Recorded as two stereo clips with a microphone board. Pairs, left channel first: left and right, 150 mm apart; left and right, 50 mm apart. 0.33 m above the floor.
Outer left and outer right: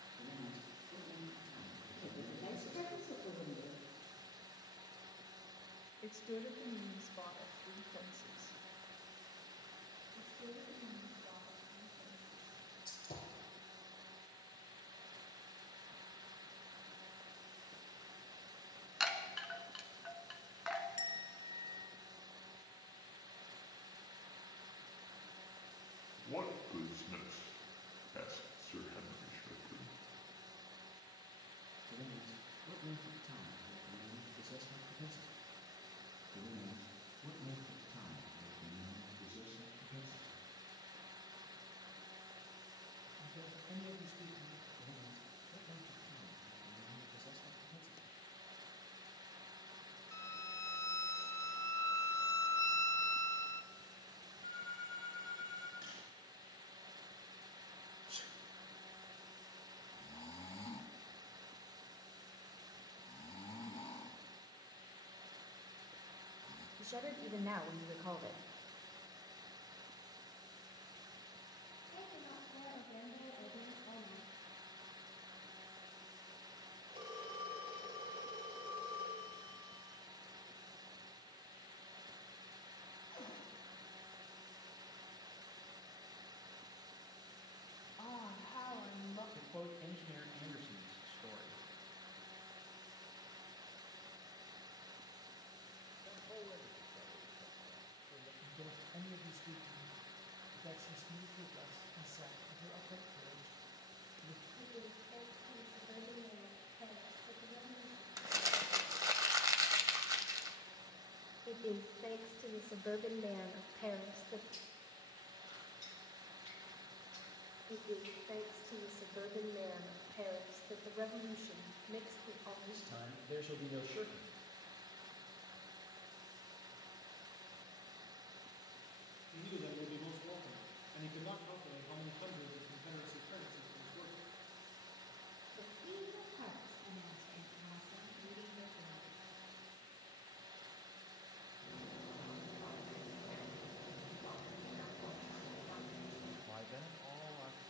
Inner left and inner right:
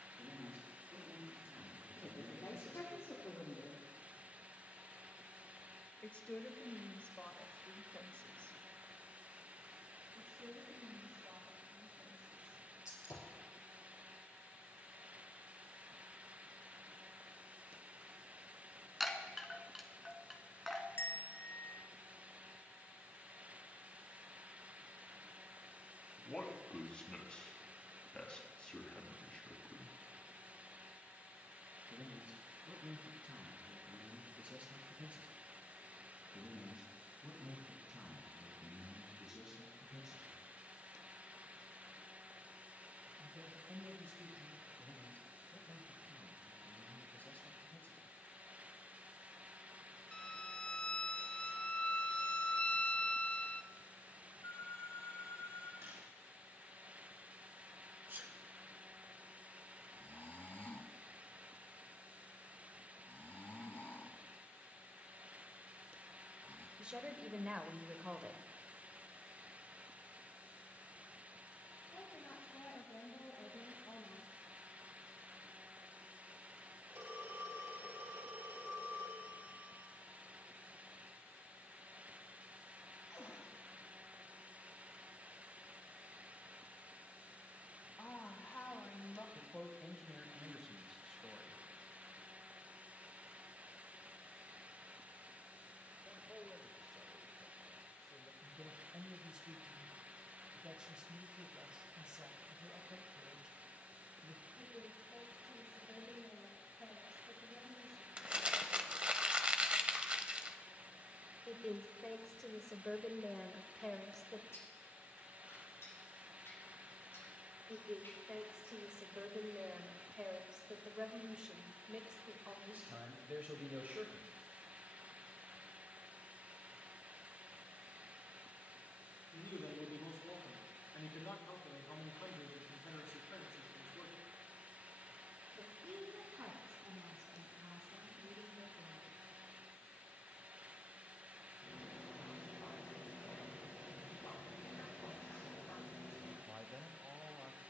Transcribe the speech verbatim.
Lifestyle secondary. Its tourism means part of three senses. Its tourism means part of three senses. What business? Asked Sir Henry sharply. He then asked what length of time he had been known to possess that propensity. He then asked what length of time he had been known to possess that propensity. Does any of you speak to me? He then asked what length of time he had been known to possess that propensity. He shuddered even now when he recalled it. I cannot swear or gamble or drink all night. Ah, how are you lucky? To quote Engineer Anderson's story. That already decided to cut you off, so let me... Don't any of you speak to me. That she smoothed her dress and sat with her upright carriage. Look. It is thanks to the suburban mail carriage that the revolution... It is thanks to the suburban man of Paris that... It is thanks to the suburban man of Paris that the revolution, mixed with all... This time, there shall be no shirking. To you then will be most welcome, and you cannot calculate how many hundreds of Confederacy credits it is worth. The Queen of Hearts, announced Aunt Blossom, reading her card. Why then, all our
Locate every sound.
0.2 s a man speaking: 40° right (ahead or behind), 5.5 m
1.9 s a woman speaking: 60° left (ahead or behind), 8 m
6.0 s a woman speaking: 25° left (ahead or behind), 1.1 m
10.1 s a woman speaking: 60° right (ahead or behind), 2 m
12.8 s a gunshot: 85° left, 3 m
19.0 s a chime: 5° right (ahead or behind), 1.5 m
21.0 s a bell: 55° left (ahead or behind), 0.7 m
26.2 s a man speaking: 20° left (ahead or behind), 1.9 m
31.9 s a man speaking: 30° right (ahead or behind), 3.5 m
36.3 s a man speaking: 15° right (ahead or behind), 3 m
43.2 s a man speaking: 55° right (ahead or behind), 2.5 m
44.8 s a man speaking: 40° left (ahead or behind), 1.9 m
50.1 s a violin: 25° left (ahead or behind), 0.6 m
54.4 s a phone ringing: 80° left, 6 m
55.8 s a camera shutter: 75° right (ahead or behind), 5.5 m
58.1 s a sneeze: 40° right (ahead or behind), 1.6 m
59.9 s snoring: 40° left (ahead or behind), 0.9 m
66.8 s a woman speaking: 20° right (ahead or behind), 0.9 m
71.9 s a woman speaking: 80° left, 4.5 m
76.9 s a phone ringing: 75° right (ahead or behind), 4 m
83.1 s a cupboard door: 75° left (ahead or behind), 2.5 m
88.0 s a woman speaking: 35° left (ahead or behind), 1.7 m
89.3 s a man speaking: 5° left (ahead or behind), 1.6 m
96.0 s a man speaking: 5° left (ahead or behind), 0.9 m
98.4 s a man speaking: 20° right (ahead or behind), 1.7 m
104.6 s a woman speaking: 5° left (ahead or behind), 5.5 m
108.2 s crumpling: 25° right (ahead or behind), 0.8 m
111.5 s a woman speaking: 10° left (ahead or behind), 0.9 m
114.5 s chewing: 55° left (ahead or behind), 7 m
117.7 s a woman speaking: 20° right (ahead or behind), 1.4 m
122.7 s a man speaking: 35° right (ahead or behind), 1.5 m
129.3 s a man speaking: 65° left (ahead or behind), 3.5 m
135.6 s a woman speaking: 70° right (ahead or behind), 3 m
141.6 s boiling: 50° left (ahead or behind), 6.5 m
146.5 s a man speaking: 15° left (ahead or behind), 1.2 m